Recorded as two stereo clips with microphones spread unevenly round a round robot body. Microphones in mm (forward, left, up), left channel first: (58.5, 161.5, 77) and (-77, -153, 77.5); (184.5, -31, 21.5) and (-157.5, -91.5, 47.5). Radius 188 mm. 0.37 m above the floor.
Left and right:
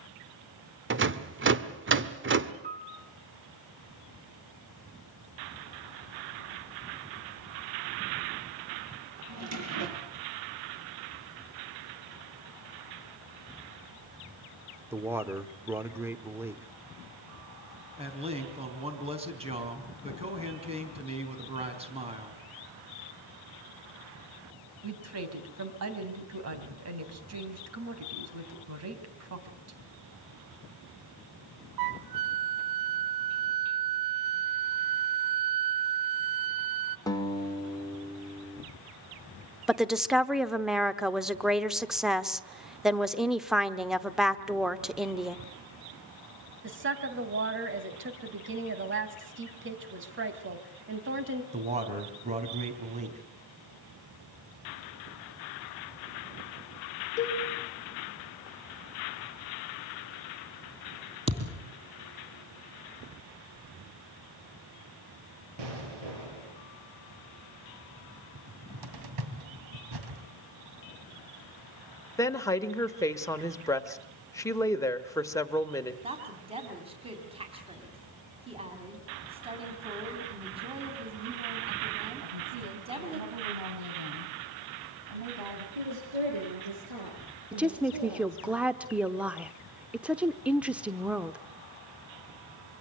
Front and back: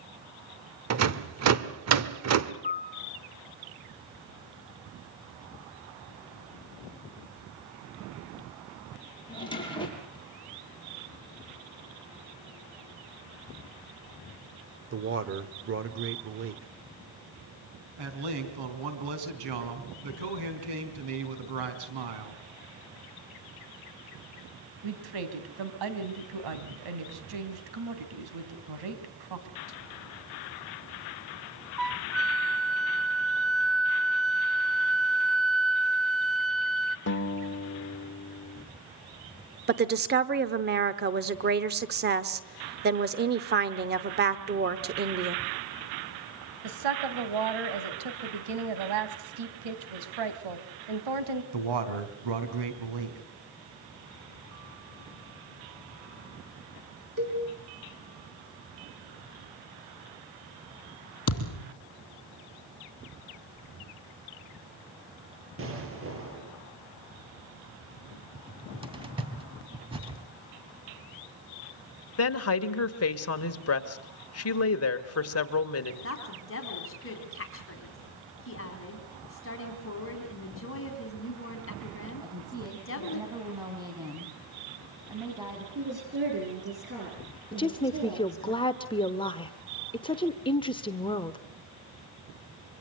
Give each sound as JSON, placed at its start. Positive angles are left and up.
{"t": 0.9, "sound": "a rattle", "azimuth_deg": -150, "distance_m": 1.3}
{"t": 2.6, "sound": "a piano", "azimuth_deg": -50, "distance_m": 1.9}
{"t": 9.3, "sound": "a drawer", "azimuth_deg": -65, "distance_m": 5.5}
{"t": 14.9, "sound": "a man speaking", "azimuth_deg": 170, "distance_m": 1.4}
{"t": 18.0, "sound": "a man speaking", "azimuth_deg": 175, "distance_m": 4.5}
{"t": 24.8, "sound": "a woman speaking", "azimuth_deg": -155, "distance_m": 3.5}
{"t": 31.8, "sound": "a flute", "azimuth_deg": -80, "distance_m": 0.5}
{"t": 37.1, "sound": "a guitar", "azimuth_deg": -5, "distance_m": 1.5}
{"t": 39.7, "sound": "a woman speaking", "azimuth_deg": 160, "distance_m": 1.1}
{"t": 46.6, "sound": "a woman speaking", "azimuth_deg": -170, "distance_m": 2.5}
{"t": 51.5, "sound": "a man speaking", "azimuth_deg": 175, "distance_m": 3.5}
{"t": 57.2, "sound": "a cowbell", "azimuth_deg": 140, "distance_m": 6.5}
{"t": 61.3, "sound": "a thud", "azimuth_deg": -40, "distance_m": 3.5}
{"t": 65.6, "sound": "an explosion", "azimuth_deg": -115, "distance_m": 6.0}
{"t": 68.3, "sound": "a cupboard door", "azimuth_deg": -95, "distance_m": 2.5}
{"t": 72.2, "sound": "a woman speaking", "azimuth_deg": -10, "distance_m": 1.5}
{"t": 76.0, "sound": "a woman speaking", "azimuth_deg": -40, "distance_m": 4.0}
{"t": 82.2, "sound": "a woman speaking", "azimuth_deg": -90, "distance_m": 4.0}
{"t": 85.8, "sound": "a woman speaking", "azimuth_deg": -110, "distance_m": 8.0}
{"t": 87.5, "sound": "a woman speaking", "azimuth_deg": -30, "distance_m": 1.0}